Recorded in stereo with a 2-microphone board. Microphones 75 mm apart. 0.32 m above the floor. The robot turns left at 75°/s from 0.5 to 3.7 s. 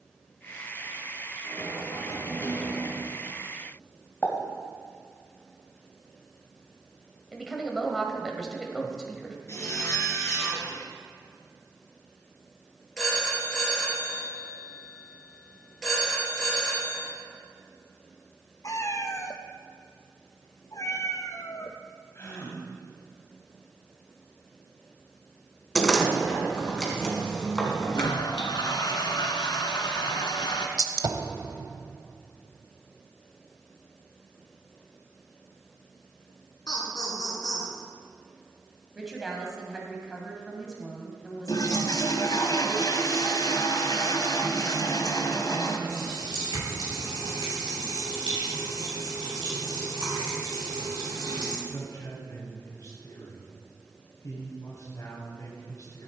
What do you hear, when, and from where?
1.4 s knocking: 110° left, 4 m; by 3.1 s 20° right, 4 m
4.2 s a pop: 25° left (ahead or behind), 1.9 m
7.3 s a woman speaking: centre (ahead or behind), 1.6 m
9.5 s a zipper: 35° left (ahead or behind), 3 m
13.0 s a phone ringing: 5° left (ahead or behind), 4 m
18.6 s a cat meowing: 45° left (ahead or behind), 0.9 m
22.1 s a gasp: 35° left (ahead or behind), 2.5 m
25.8 s a door slam: 10° left (ahead or behind), 2.5 m
27.6 s a toilet flushing: 75° left (ahead or behind), 1.2 m
30.8 s a gunshot: 55° right (ahead or behind), 0.9 m
36.7 s laughter: 65° left (ahead or behind), 3 m
39.0 s a woman speaking: 10° right (ahead or behind), 2.5 m
41.5 s a toilet flushing: 60° left (ahead or behind), 1.1 m
45.9 s a running tap: 80° right, 4 m
51.6 s a man speaking: 45° left (ahead or behind), 2.5 m